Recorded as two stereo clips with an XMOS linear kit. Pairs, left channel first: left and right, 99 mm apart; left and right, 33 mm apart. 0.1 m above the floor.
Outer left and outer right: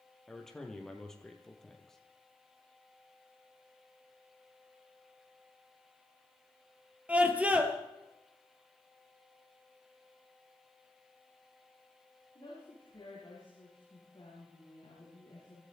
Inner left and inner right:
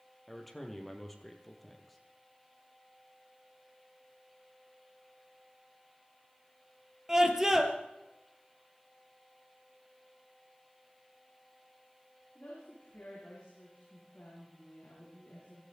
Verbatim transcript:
I return you my most grateful thanks. Arca! No paradise is found in reality as a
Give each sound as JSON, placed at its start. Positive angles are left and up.
{"t": 0.3, "sound": "a man speaking", "side_deg": 5, "distance_m": 3.0}
{"t": 7.1, "sound": "a scream", "side_deg": -15, "distance_m": 2.0}
{"t": 12.3, "sound": "a woman speaking", "side_deg": 45, "distance_m": 8.0}